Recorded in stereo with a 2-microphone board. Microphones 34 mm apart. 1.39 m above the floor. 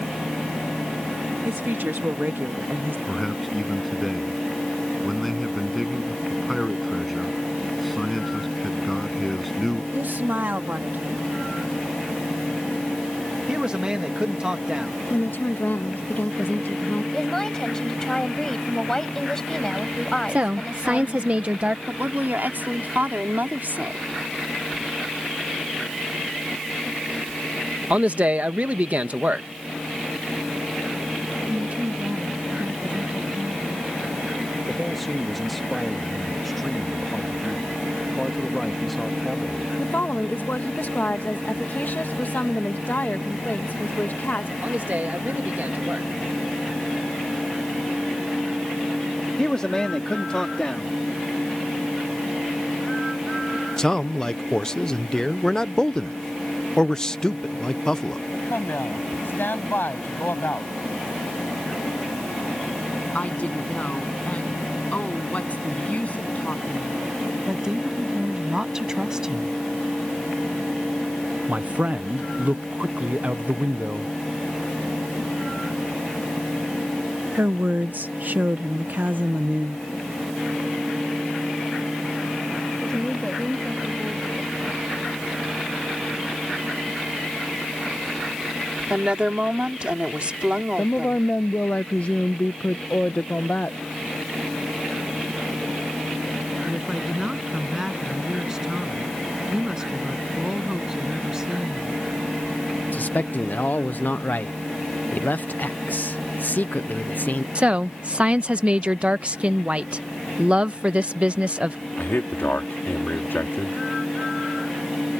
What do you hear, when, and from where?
1.4 s a woman speaking: 80° right; by 3.0 s 75° right (ahead or behind)
3.1 s a man speaking: centre (ahead or behind)
9.9 s a woman speaking: 65° right (ahead or behind)
13.5 s a man speaking: 25° right (ahead or behind)
15.1 s a woman speaking: 85° left
17.1 s a woman speaking: 15° left (ahead or behind)
20.3 s a woman speaking: 45° right (ahead or behind)
21.9 s a woman speaking: 60° right (ahead or behind)
27.9 s a man speaking: 50° right (ahead or behind)
31.5 s a woman speaking: 55° right (ahead or behind)
34.7 s a man speaking: 5° left (ahead or behind)
39.8 s a woman speaking: 60° left (ahead or behind)
44.6 s a man speaking: 55° right (ahead or behind)
49.4 s a man speaking: 20° left (ahead or behind)
53.8 s a man speaking: 20° left (ahead or behind)
58.3 s a man speaking: 75° left (ahead or behind)
63.1 s a woman speaking: 40° left (ahead or behind)
67.5 s a woman speaking: 20° right (ahead or behind)
71.5 s a man speaking: 45° right (ahead or behind)
77.3 s a woman speaking: 60° right (ahead or behind)
82.8 s a woman speaking: 20° left (ahead or behind)
88.9 s a woman speaking: 35° right (ahead or behind)
90.8 s a woman speaking: 55° left (ahead or behind)
96.6 s a woman speaking: 20° right (ahead or behind)
102.9 s a man speaking: 60° left (ahead or behind)
107.5 s a woman speaking: 35° right (ahead or behind)
112.0 s a man speaking: 85° left